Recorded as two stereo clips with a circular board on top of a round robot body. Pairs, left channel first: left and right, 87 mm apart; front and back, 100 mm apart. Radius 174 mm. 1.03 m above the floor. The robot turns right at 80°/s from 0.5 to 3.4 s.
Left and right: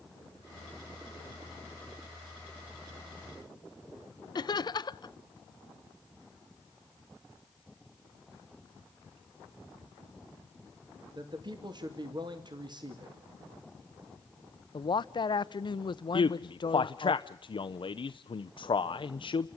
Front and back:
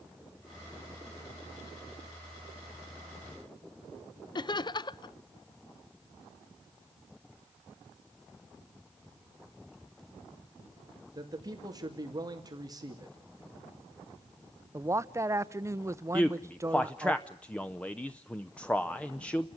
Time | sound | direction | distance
4.3 | laughter | 50° left | 0.8 m
11.2 | a man speaking | 125° right | 2.5 m
14.7 | a man speaking | 120° left | 0.8 m
16.1 | a man speaking | 80° left | 0.8 m